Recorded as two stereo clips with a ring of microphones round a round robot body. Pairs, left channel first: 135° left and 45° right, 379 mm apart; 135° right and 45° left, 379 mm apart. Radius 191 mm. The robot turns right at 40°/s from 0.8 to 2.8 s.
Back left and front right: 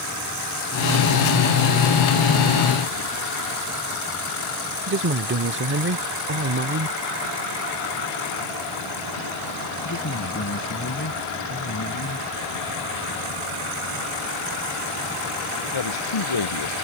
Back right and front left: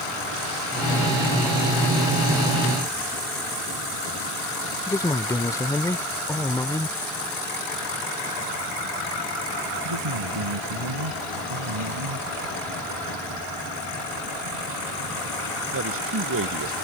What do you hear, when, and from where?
4.9 s a man speaking: 60° right
9.8 s a man speaking: 75° left
15.7 s a man speaking: 100° left